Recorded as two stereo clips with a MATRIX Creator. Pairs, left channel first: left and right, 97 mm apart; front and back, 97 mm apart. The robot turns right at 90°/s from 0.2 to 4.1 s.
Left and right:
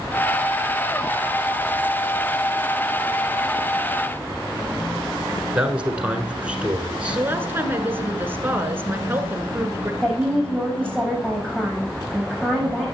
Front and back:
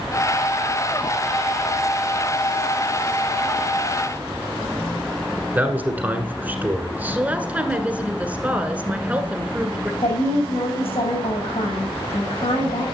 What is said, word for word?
That was the time for stories. The last time I visited the spas, my health improved greatly. But he was not the center by a crime, and a crime that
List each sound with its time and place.
5.5 s a man speaking: 145° right, 1.5 m
7.2 s a woman speaking: 125° right, 1.2 m
10.0 s a woman speaking: 10° left, 6 m